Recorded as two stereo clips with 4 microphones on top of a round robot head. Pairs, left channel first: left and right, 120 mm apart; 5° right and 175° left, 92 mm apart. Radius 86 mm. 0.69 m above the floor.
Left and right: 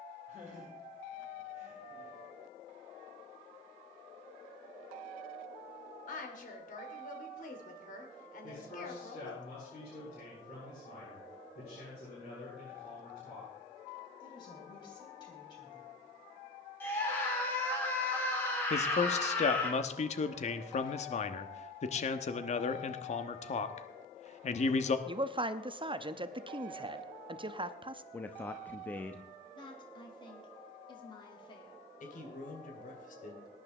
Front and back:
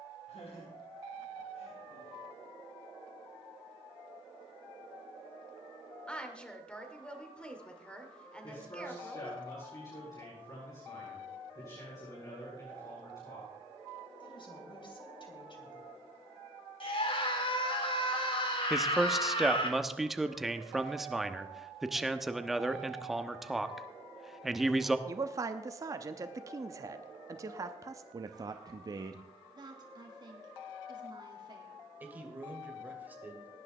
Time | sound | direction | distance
0.3 | laughter | 15° right | 3 m
6.1 | a woman speaking | 75° left | 2.5 m
8.4 | a man speaking | 45° left | 8.5 m
14.2 | a woman speaking | 30° left | 3.5 m
16.8 | a scream | 15° left | 3 m
18.7 | a man speaking | 85° left | 1.1 m
25.1 | a man speaking | 135° right | 0.8 m
28.1 | a man speaking | 160° left | 0.8 m
29.5 | a woman speaking | 140° left | 2 m
32.0 | a man speaking | 105° left | 3 m